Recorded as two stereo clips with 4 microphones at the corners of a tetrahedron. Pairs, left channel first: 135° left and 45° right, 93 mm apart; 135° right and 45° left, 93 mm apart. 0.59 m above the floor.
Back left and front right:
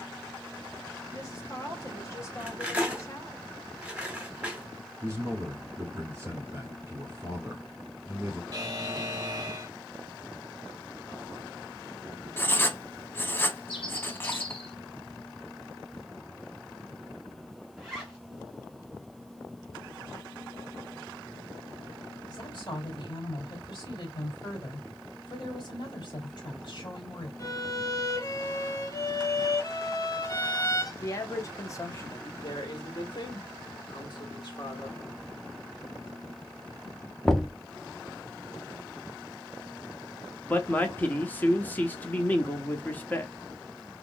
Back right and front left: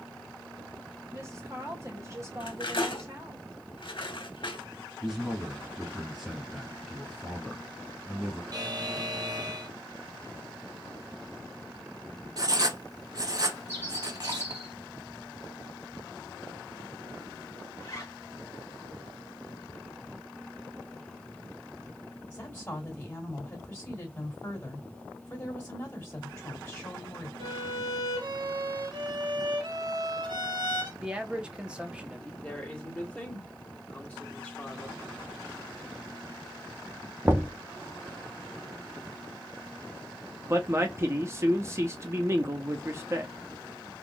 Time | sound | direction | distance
1.1 | a woman speaking | 90° left | 1.8 m
2.4 | cutlery clinking | 120° right | 0.9 m
5.0 | a man speaking | 30° right | 1.4 m
8.5 | a buzzer | straight ahead | 0.6 m
12.4 | writing | 75° left | 0.6 m
13.7 | a bird | 155° left | 1.3 m
17.8 | a zipper | 125° right | 1.4 m
22.3 | a woman speaking | 160° left | 2 m
27.4 | a violin | 80° left | 0.9 m
31.0 | a man speaking | 115° left | 0.7 m
32.4 | a woman speaking | 150° left | 1.7 m
37.2 | knocking | 55° left | 0.5 m
40.5 | a man speaking | 80° left | 0.7 m